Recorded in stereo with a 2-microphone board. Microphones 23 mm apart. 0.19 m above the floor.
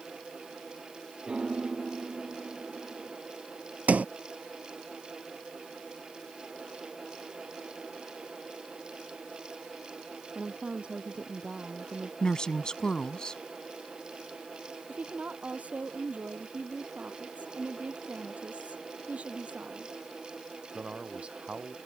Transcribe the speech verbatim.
And I'm fine until he didn't die. Nursing squirrels. If he cannot also enjoy the Hebrew prophets and the Greek dramatists, he should be sorry. Gunnar was how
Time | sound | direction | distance
1.2 | a piano | 35° right (ahead or behind) | ?
3.9 | a sliding door | 90° right | ?
10.3 | a woman speaking | 45° right (ahead or behind) | ?
12.2 | a woman speaking | 30° left (ahead or behind) | ?
14.9 | a woman speaking | 65° right (ahead or behind) | ?
20.7 | a man speaking | 50° right (ahead or behind) | ?